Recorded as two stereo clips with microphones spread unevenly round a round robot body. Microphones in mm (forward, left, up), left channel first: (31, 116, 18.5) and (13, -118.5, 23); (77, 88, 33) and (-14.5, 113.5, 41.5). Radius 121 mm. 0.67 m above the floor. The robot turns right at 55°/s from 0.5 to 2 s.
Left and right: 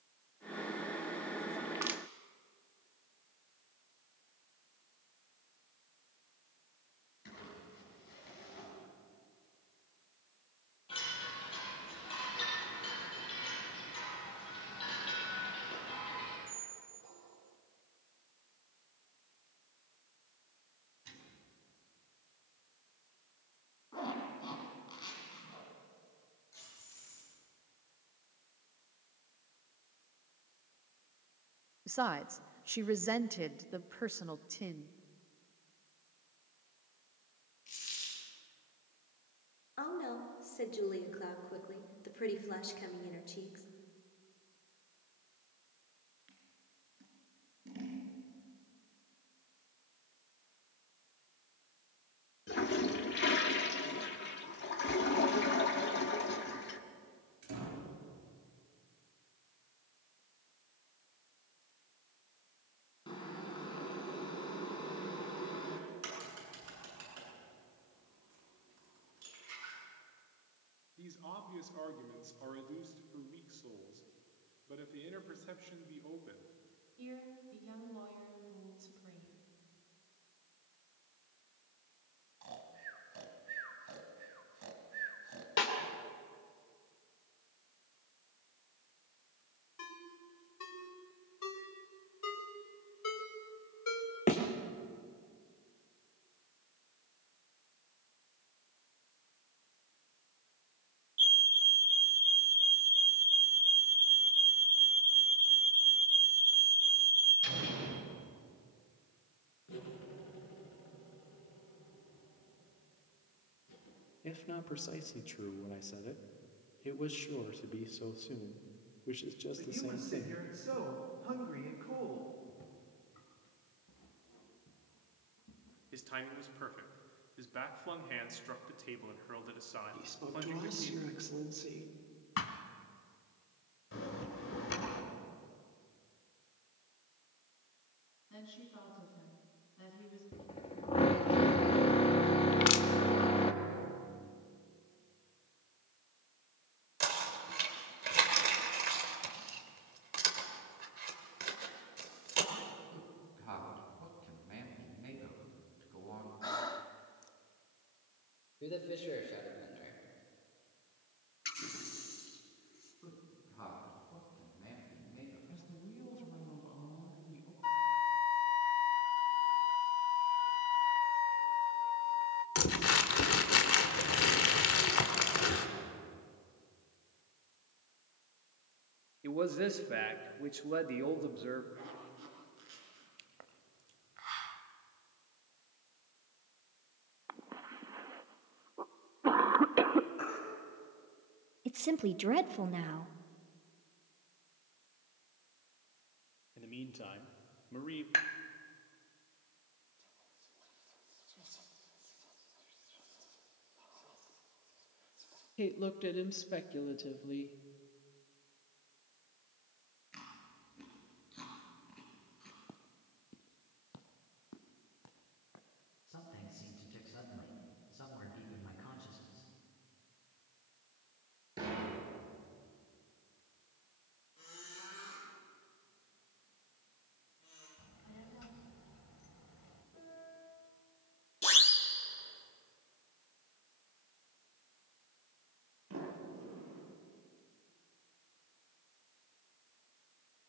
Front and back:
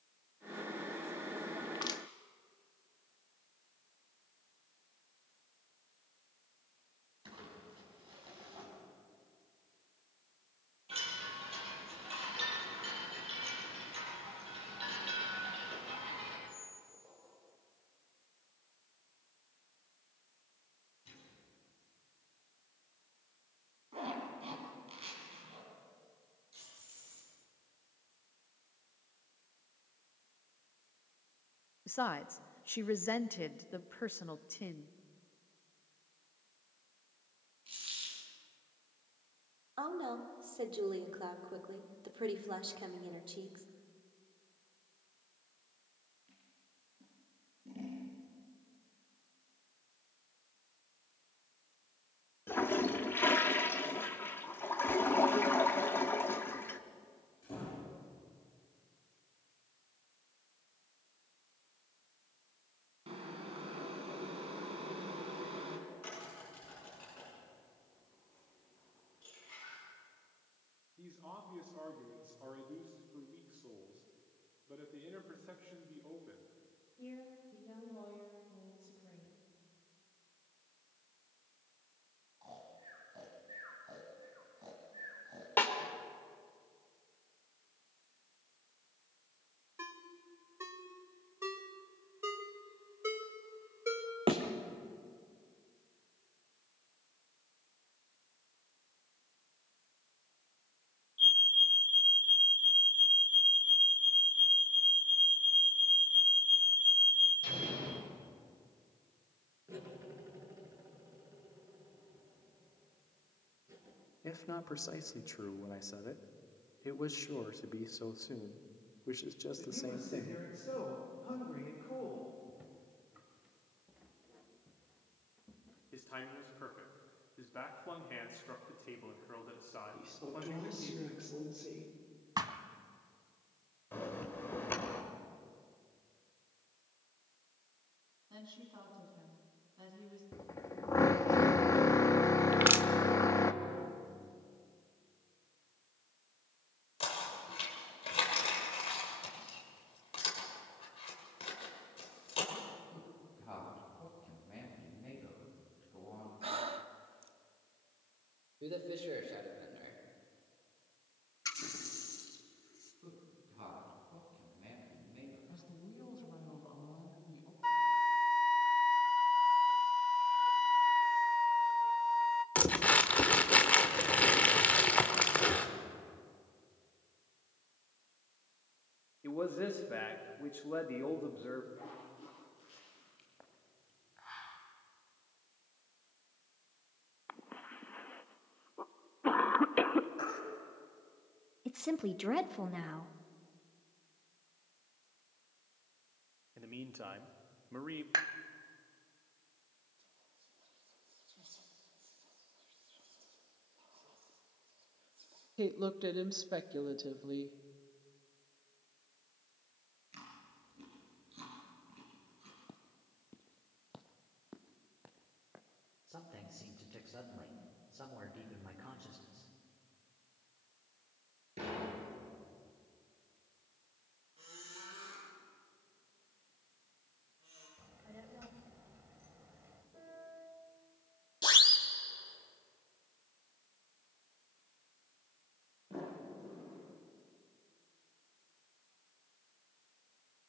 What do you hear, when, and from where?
1.6 s crushing: 25° right, 1.1 m; by 2.0 s 10° right, 1.1 m
7.2 s crumpling: 140° left, 6.5 m
10.9 s a chime: 155° left, 8 m
16.5 s a squeak: 110° right, 1.2 m
21.1 s a microwave: 60° right, 5 m
23.9 s a zipper: 160° left, 3.5 m
26.5 s keys jangling: 165° left, 8 m
31.9 s a woman speaking: 25° right, 0.5 m
37.7 s a dropped coin: 145° left, 5 m
39.8 s a woman speaking: 135° left, 1.7 m
46.3 s scissors: 140° right, 3.5 m
52.5 s a toilet flushing: 50° left, 1.2 m
57.4 s a door slam: 90° right, 8 m
63.1 s boiling: 155° left, 2.5 m
65.9 s a crack: 95° right, 9 m
71.0 s a man speaking: 120° right, 1.7 m
77.0 s a woman speaking: 90° right, 4 m
82.4 s snoring: 125° right, 2 m
85.6 s a snare drum: 50° left, 2.5 m
89.8 s a ringtone: 100° left, 2.5 m
94.3 s a thud: 145° left, 2.5 m
101.2 s a fire alarm: 95° right, 4 m
107.4 s an explosion: 60° right, 4 m
109.7 s cutlery clinking: 110° left, 6.5 m
114.2 s a man speaking: 30° left, 1.4 m
119.6 s a man speaking: 65° right, 2.5 m
122.5 s footsteps: 95° left, 6 m; by 125.8 s 70° left, 4 m
125.9 s a man speaking: 80° right, 1.7 m
129.9 s a woman speaking: 110° right, 2 m
132.4 s a thud: 120° left, 1.2 m
133.9 s a bell: 50° left, 3 m
138.3 s a woman speaking: 125° left, 6 m
140.3 s a drill: 25° left, 0.9 m
142.5 s crushing: 95° left, 0.7 m
147.0 s knocking: 45° right, 2.5 m
152.9 s a man speaking: 105° right, 4.5 m
156.4 s breathing: 160° left, 0.7 m
158.6 s a man speaking: 150° left, 2 m
161.4 s a running tap: 35° left, 5 m
163.0 s a man speaking: 165° left, 7.5 m
165.5 s a woman speaking: 25° left, 6 m
167.6 s a flute: 70° left, 0.7 m
172.6 s crumpling: 60° left, 1.3 m
179.2 s a man speaking: 70° right, 1.3 m
181.7 s a zipper: 80° right, 5 m
183.2 s a pop: 105° right, 1.0 m
187.3 s a cough: 40° right, 0.5 m
190.2 s a baby crying: 20° left, 4 m
191.7 s a woman speaking: 105° right, 0.6 m
196.6 s a man speaking: 110° left, 1.1 m
198.1 s tapping: 145° left, 0.6 m
200.0 s whispering: 175° right, 0.9 m
205.6 s a woman speaking: 130° left, 0.8 m
210.1 s chewing: 175° left, 4.5 m
212.7 s footsteps: 10° left, 0.9 m; by 215.7 s 100° left, 2 m
216.1 s a man speaking: 105° left, 3 m
221.6 s dishes clattering: 170° right, 8 m
224.4 s a squeak: 155° left, 8.5 m
227.8 s a child speaking: 100° left, 2.5 m
229.9 s a piano: 115° left, 6.5 m
231.4 s a siren: 25° left, 4.5 m
235.9 s a sliding door: 130° right, 8.5 m